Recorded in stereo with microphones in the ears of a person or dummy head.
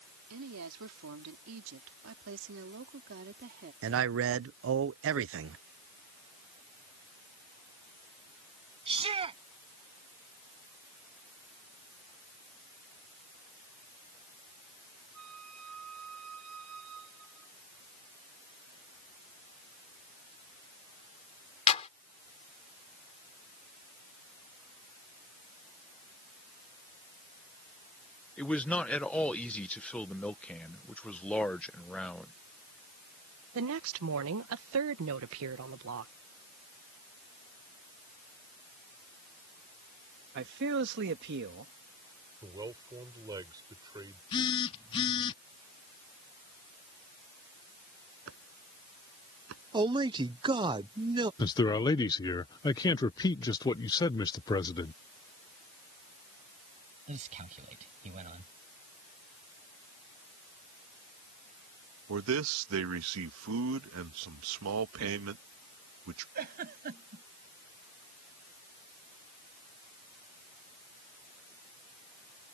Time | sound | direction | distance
0.3 | a woman speaking | 85° right | ?
3.8 | a man speaking | 60° right (ahead or behind) | ?
8.9 | a shout | 25° right (ahead or behind) | ?
15.1 | a flute | 80° right | ?
21.7 | a clap | 30° left (ahead or behind) | ?
28.4 | a man speaking | 10° left (ahead or behind) | ?
33.5 | a woman speaking | 75° right (ahead or behind) | ?
40.4 | a man speaking | 55° right (ahead or behind) | ?
42.4 | a man speaking | 20° right (ahead or behind) | ?
44.3 | a phone buzzing | 20° left (ahead or behind) | ?
48.3 | chopping | 70° right (ahead or behind) | ?
49.7 | a man speaking | 20° right (ahead or behind) | ?
51.4 | a man speaking | 25° left (ahead or behind) | ?
57.1 | a man speaking | 40° right (ahead or behind) | ?
62.1 | a man speaking | 75° right (ahead or behind) | ?
66.3 | a giggle | 45° right (ahead or behind) | ?